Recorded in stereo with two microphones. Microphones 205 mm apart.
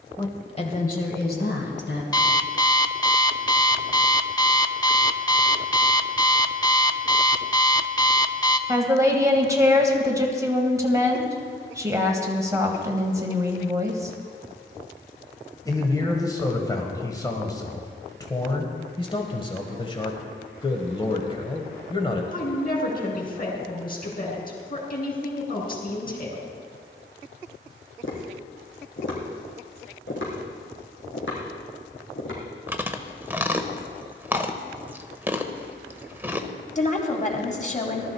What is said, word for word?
What adventure is that? That Has the lady any chairs for the gypsy woman to mend? She asked in a soft and insinuating voice. In the mirror of the soda fountain, he saw himself. Torn, he stopped himself with a sharp, "Good Lord, Carol, you're not a—" I never can be thankful, Mister Bennett, for anything about the entail. Delightful weather, Missus Sherwin.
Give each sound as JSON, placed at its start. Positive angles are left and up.
{"t": 0.2, "sound": "a woman speaking", "side_deg": 15, "distance_m": 1.6}
{"t": 2.1, "sound": "an alarm clock", "side_deg": 20, "distance_m": 0.6}
{"t": 8.7, "sound": "a woman speaking", "side_deg": -15, "distance_m": 1.7}
{"t": 15.7, "sound": "a man speaking", "side_deg": 20, "distance_m": 1.5}
{"t": 19.0, "sound": "a man speaking", "side_deg": 25, "distance_m": 1.3}
{"t": 22.3, "sound": "a woman speaking", "side_deg": 45, "distance_m": 3.5}
{"t": 28.0, "sound": "tapping", "side_deg": 70, "distance_m": 4.0}
{"t": 32.7, "sound": "chewing", "side_deg": -10, "distance_m": 0.9}
{"t": 36.8, "sound": "a woman speaking", "side_deg": 40, "distance_m": 1.9}